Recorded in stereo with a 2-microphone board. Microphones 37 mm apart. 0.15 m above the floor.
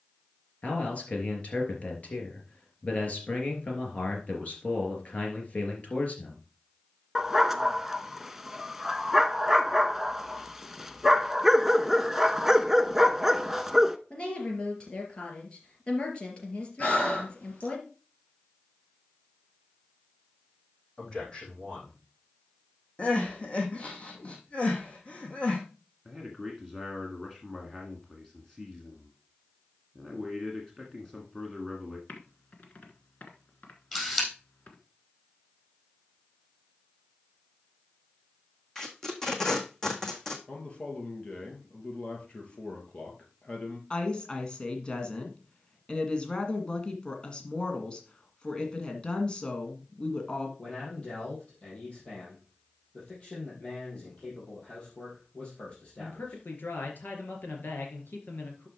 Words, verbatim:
How else could he interpret that tear, but as springing from a heart that was full of kindly feeling towards him? When they had removed to their cottage, the merchant and his three sons employed Objection one. I had a great desire to rush from my hiding place and seize him. Then I waited, expecting some further revelation. On the following day, a little after four o'clock, Adam. Ice, I say, doesn't, and it is rather lucky for us mortals, for if it had done so, we would all. When Adam delved and Eve span, the fiction that man is incapable of housework was first When established. perfectly dry, tie them up in a bag and keep them in a cool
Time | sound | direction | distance
0.6 | a man speaking | 40° left (ahead or behind) | 3.5 m
7.2 | a dog barking | 10° right (ahead or behind) | 0.6 m
14.1 | a woman speaking | 30° left (ahead or behind) | 3.5 m
16.8 | breathing | 35° left (ahead or behind) | 3.5 m
21.0 | a man speaking | 25° left (ahead or behind) | 6.5 m
23.0 | crying | 35° left (ahead or behind) | 2.5 m
26.1 | a man speaking | 15° left (ahead or behind) | 1.7 m
32.1 | typing on a keyboard | 45° left (ahead or behind) | 1.7 m
33.9 | a camera shutter | 10° left (ahead or behind) | 4.5 m
38.8 | tape being pulled | 15° left (ahead or behind) | 1.4 m
40.5 | a man speaking | 30° left (ahead or behind) | 3.5 m
43.9 | a woman speaking | 25° left (ahead or behind) | 1.7 m
50.6 | a man speaking | 30° left (ahead or behind) | 4.5 m
56.0 | a man speaking | 60° left (ahead or behind) | 3.5 m